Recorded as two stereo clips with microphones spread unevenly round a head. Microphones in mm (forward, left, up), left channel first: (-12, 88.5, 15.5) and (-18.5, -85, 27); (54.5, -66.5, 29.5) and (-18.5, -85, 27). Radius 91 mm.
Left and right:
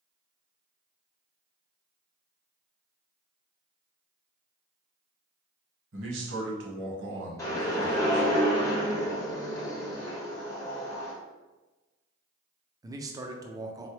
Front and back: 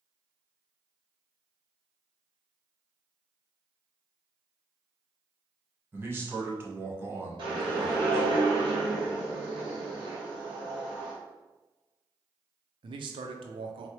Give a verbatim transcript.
And he started to walk on. And he started to walk on.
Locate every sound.
5.9 s a man speaking: 105° right, 1.3 m
7.4 s a whoosh: 165° left, 1.0 m
12.8 s a man speaking: 165° right, 0.5 m